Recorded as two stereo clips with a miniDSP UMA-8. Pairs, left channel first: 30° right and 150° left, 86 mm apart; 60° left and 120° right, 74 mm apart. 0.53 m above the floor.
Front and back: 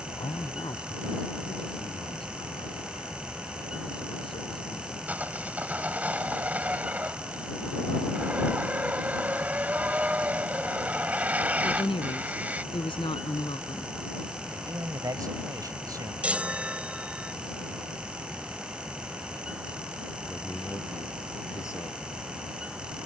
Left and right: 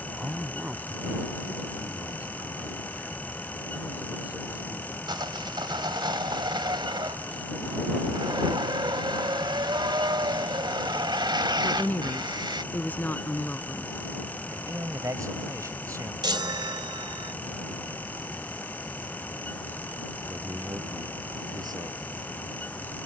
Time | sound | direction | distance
0.2 | a man speaking | 45° right | ?
5.1 | sawing | 135° right | ?
11.6 | a woman speaking | 10° right | ?
14.4 | a man speaking | 165° right | ?
16.2 | a chime | 135° right | ?
20.2 | a man speaking | 85° right | ?